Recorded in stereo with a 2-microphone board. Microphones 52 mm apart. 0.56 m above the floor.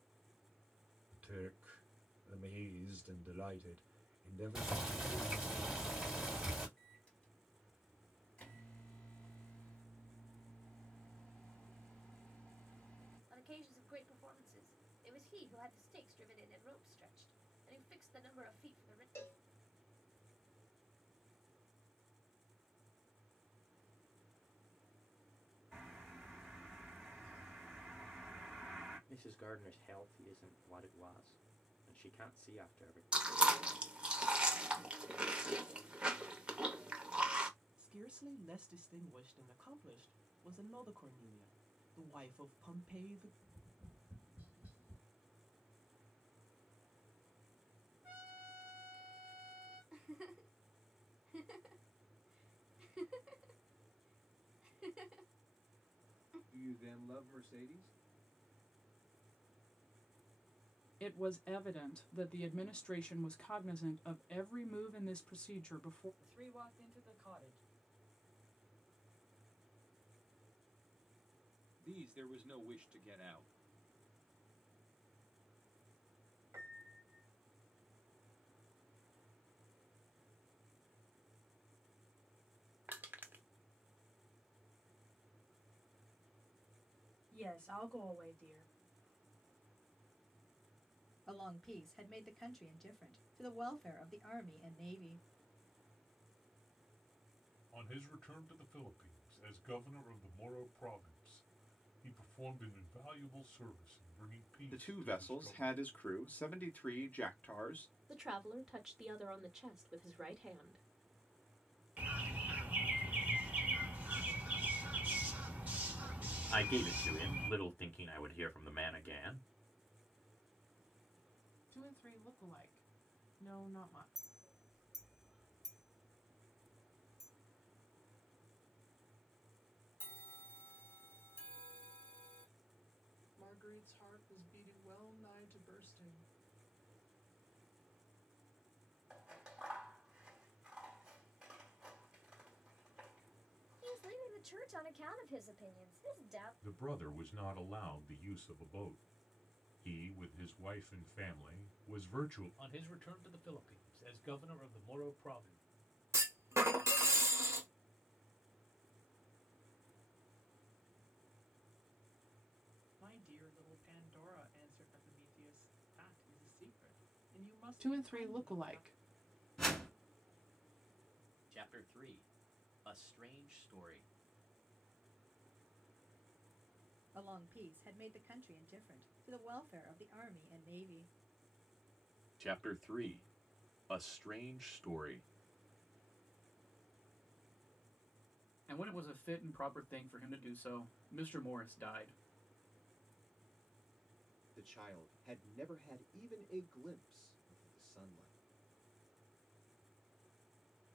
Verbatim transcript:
Turk, amazed and delighted, endeavored to... On occasions of great performances, it was he who had the stakes driven in and ropes stretched, and who fixed the number of feet for the ring. Missus Gardner's health isn't what it was, and she can't see after everything. Scarcely less distinguished and accomplished was another Cornelia, the wife of Pompey the... Do you then love Mercedes? It was evident that the administration was cognizant of every move in this procedure before the three walked into the cottage. These there was no wish to get out. Yes, I'll go away, dear. A long peace had made the country indifferent to the welfare of the army and navy. On his return to the Philippines as governor of the Moro province, he performed an invaluable service in bringing peace. The two vessels had as crew seventy-three jack-tars. The traveler touched the other on the chest with his right hand. I gave it to him, little thinking I would hear from the man again. Two and three look alike. No, not much. Marguerite's heart was beating well nigh to bursting. He was leaving the church on account of his opinions. His doubt. The brother was not allowed the use of a boat. He, with his wife and family, was virtual. On his return to the Philippines as governor of the Moro province. My dear little Pandora, answered Epimetheus, that is a secret, and you must... Two and three look alike. Chapter three. A Strange Story. A long peace had made the country indifferent to the welfare of the army and navy. Chapter three. A Strange Story. And when it was a fit and proper thing for him to do so, Mister Morris died. The child had never had even a glimpse of the sunlight.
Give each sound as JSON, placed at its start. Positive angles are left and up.
{"t": 1.1, "sound": "a man speaking", "side_deg": -30, "distance_m": 1.3}
{"t": 4.5, "sound": "boiling", "side_deg": -15, "distance_m": 1.4}
{"t": 6.8, "sound": "a microwave", "side_deg": 20, "distance_m": 1.3}
{"t": 13.3, "sound": "a woman speaking", "side_deg": -5, "distance_m": 1.4}
{"t": 19.1, "sound": "a cowbell", "side_deg": 65, "distance_m": 0.9}
{"t": 25.7, "sound": "a bird", "side_deg": 5, "distance_m": 1.4}
{"t": 29.1, "sound": "a man speaking", "side_deg": 20, "distance_m": 0.6}
{"t": 33.1, "sound": "chewing", "side_deg": -20, "distance_m": 0.6}
{"t": 37.8, "sound": "a woman speaking", "side_deg": -25, "distance_m": 0.7}
{"t": 43.4, "sound": "tapping", "side_deg": -30, "distance_m": 1.3}
{"t": 48.0, "sound": "a trumpet", "side_deg": -35, "distance_m": 1.0}
{"t": 49.9, "sound": "a giggle", "side_deg": -15, "distance_m": 0.8}
{"t": 56.5, "sound": "a man speaking", "side_deg": -15, "distance_m": 1.1}
{"t": 61.0, "sound": "a woman speaking", "side_deg": 15, "distance_m": 0.6}
{"t": 66.2, "sound": "a man speaking", "side_deg": -10, "distance_m": 1.6}
{"t": 71.8, "sound": "a man speaking", "side_deg": -20, "distance_m": 0.6}
{"t": 76.5, "sound": "a piano", "side_deg": -70, "distance_m": 0.9}
{"t": 82.9, "sound": "crushing", "side_deg": -40, "distance_m": 0.6}
{"t": 87.3, "sound": "a woman speaking", "side_deg": 15, "distance_m": 1.4}
{"t": 91.3, "sound": "a woman speaking", "side_deg": 5, "distance_m": 1.0}
{"t": 97.7, "sound": "a man speaking", "side_deg": 10, "distance_m": 1.2}
{"t": 104.7, "sound": "a man speaking", "side_deg": 25, "distance_m": 0.7}
{"t": 108.1, "sound": "a woman speaking", "side_deg": -5, "distance_m": 1.2}
{"t": 112.0, "sound": "a bird", "side_deg": -30, "distance_m": 0.9}
{"t": 116.5, "sound": "a man speaking", "side_deg": 30, "distance_m": 0.8}
{"t": 121.7, "sound": "a woman speaking", "side_deg": 35, "distance_m": 1.6}
{"t": 124.2, "sound": "a clink", "side_deg": -10, "distance_m": 1.3}
{"t": 130.0, "sound": "a bell", "side_deg": 45, "distance_m": 0.7}
{"t": 133.4, "sound": "a woman speaking", "side_deg": 40, "distance_m": 1.2}
{"t": 139.1, "sound": "scissors", "side_deg": -15, "distance_m": 1.4}
{"t": 143.8, "sound": "a woman speaking", "side_deg": -10, "distance_m": 0.7}
{"t": 146.6, "sound": "a man speaking", "side_deg": 25, "distance_m": 0.9}
{"t": 152.6, "sound": "a man speaking", "side_deg": 15, "distance_m": 0.9}
{"t": 156.1, "sound": "a clunk", "side_deg": -65, "distance_m": 0.8}
{"t": 163.0, "sound": "a woman speaking", "side_deg": -20, "distance_m": 1.5}
{"t": 167.8, "sound": "a woman speaking", "side_deg": -20, "distance_m": 0.7}
{"t": 169.6, "sound": "a whoosh", "side_deg": 5, "distance_m": 1.2}
{"t": 171.5, "sound": "a man speaking", "side_deg": -15, "distance_m": 1.0}
{"t": 177.1, "sound": "a woman speaking", "side_deg": -40, "distance_m": 0.8}
{"t": 182.4, "sound": "a man speaking", "side_deg": 0, "distance_m": 0.8}
{"t": 188.7, "sound": "a man speaking", "side_deg": 30, "distance_m": 0.9}
{"t": 194.6, "sound": "a man speaking", "side_deg": 0, "distance_m": 1.3}